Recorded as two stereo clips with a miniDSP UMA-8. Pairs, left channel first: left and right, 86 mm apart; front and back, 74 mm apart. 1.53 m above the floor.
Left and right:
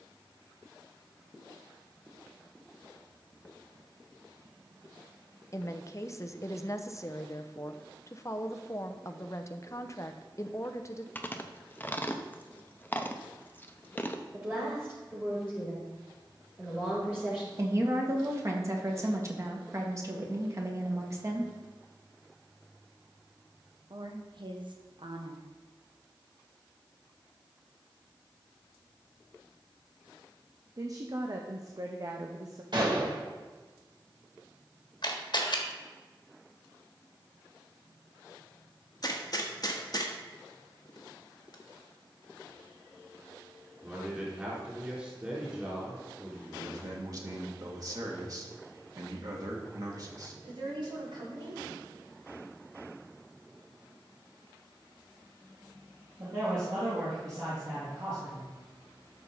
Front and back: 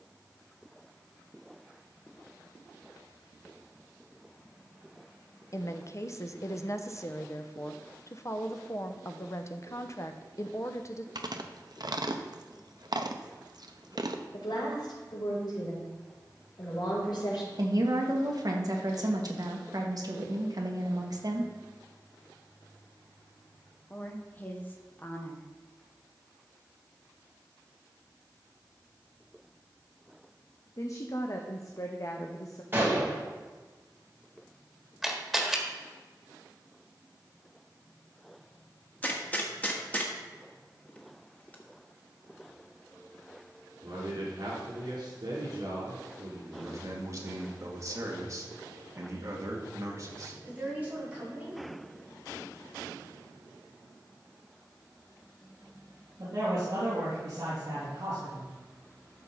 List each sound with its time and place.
5.5 s a woman speaking: 40° left, 0.6 m
11.2 s chewing: 160° left, 0.7 m
14.3 s a woman speaking: 20° right, 4.5 m
17.6 s a woman speaking: 145° right, 1.6 m
23.9 s a woman speaking: 65° right, 1.1 m
30.8 s a woman speaking: 45° right, 0.8 m
32.7 s a gunshot: 120° right, 2.5 m
35.0 s a camera shutter: 95° left, 1.5 m
39.0 s a gunshot: 65° left, 1.3 m
43.8 s a man speaking: 160° right, 3 m
46.5 s a man speaking: 135° right, 1.9 m
50.4 s a woman speaking: 110° right, 5 m
56.2 s a man speaking: 130° right, 3 m